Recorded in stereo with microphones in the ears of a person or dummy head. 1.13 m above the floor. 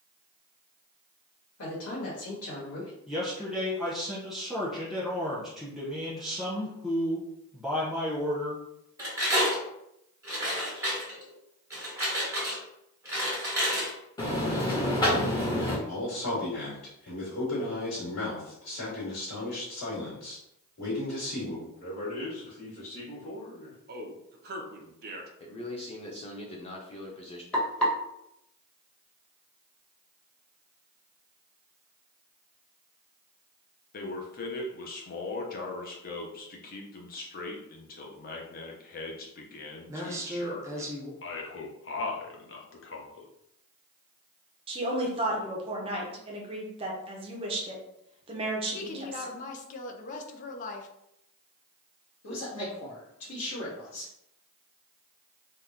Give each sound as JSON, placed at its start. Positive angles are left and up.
{"t": 1.6, "sound": "a man speaking", "side_deg": 70, "distance_m": 1.7}
{"t": 3.1, "sound": "a man speaking", "side_deg": 0, "distance_m": 0.5}
{"t": 9.0, "sound": "cutlery clinking", "side_deg": -15, "distance_m": 1.4}
{"t": 14.2, "sound": "a buzzer", "side_deg": 20, "distance_m": 0.7}
{"t": 15.9, "sound": "a man speaking", "side_deg": 75, "distance_m": 1.9}
{"t": 21.8, "sound": "a man speaking", "side_deg": 45, "distance_m": 0.9}
{"t": 23.9, "sound": "a man speaking", "side_deg": -45, "distance_m": 0.6}
{"t": 25.4, "sound": "a man speaking", "side_deg": 30, "distance_m": 0.8}
{"t": 27.5, "sound": "frying", "side_deg": 10, "distance_m": 1.3}
{"t": 33.9, "sound": "a man speaking", "side_deg": 40, "distance_m": 0.6}
{"t": 39.9, "sound": "a man speaking", "side_deg": -20, "distance_m": 0.7}
{"t": 41.2, "sound": "a man speaking", "side_deg": 65, "distance_m": 0.8}
{"t": 44.7, "sound": "a woman speaking", "side_deg": -30, "distance_m": 0.6}
{"t": 48.7, "sound": "a woman speaking", "side_deg": 35, "distance_m": 0.5}
{"t": 52.2, "sound": "a man speaking", "side_deg": 70, "distance_m": 1.7}